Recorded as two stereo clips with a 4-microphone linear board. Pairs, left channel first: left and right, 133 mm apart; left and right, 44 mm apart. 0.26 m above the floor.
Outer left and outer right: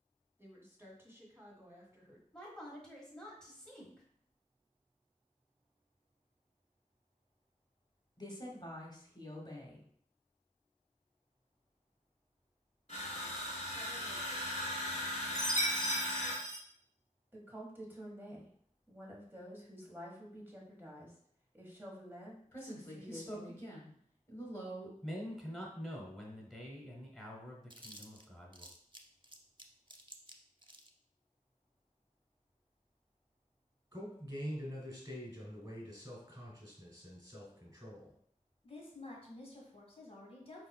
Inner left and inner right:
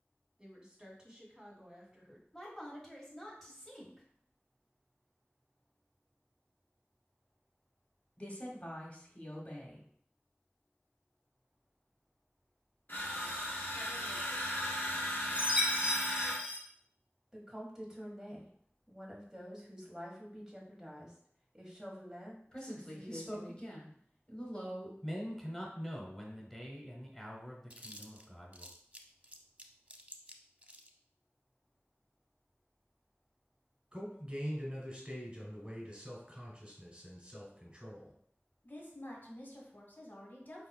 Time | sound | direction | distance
0.4 | a woman speaking | 15° right (ahead or behind) | 1.5 m
2.3 | a woman speaking | 5° left (ahead or behind) | 1.4 m
8.2 | a woman speaking | 30° left (ahead or behind) | 1.2 m
12.9 | crushing | 50° left (ahead or behind) | 2 m
15.3 | a chime | 20° right (ahead or behind) | 1.1 m
17.3 | a woman speaking | 15° right (ahead or behind) | 1.2 m
22.5 | a woman speaking | 20° left (ahead or behind) | 1.5 m
25.0 | a man speaking | centre (ahead or behind) | 0.9 m
27.7 | chewing | 35° right (ahead or behind) | 0.5 m
33.9 | a man speaking | 30° right (ahead or behind) | 1.8 m
38.6 | a woman speaking | 45° left (ahead or behind) | 1.7 m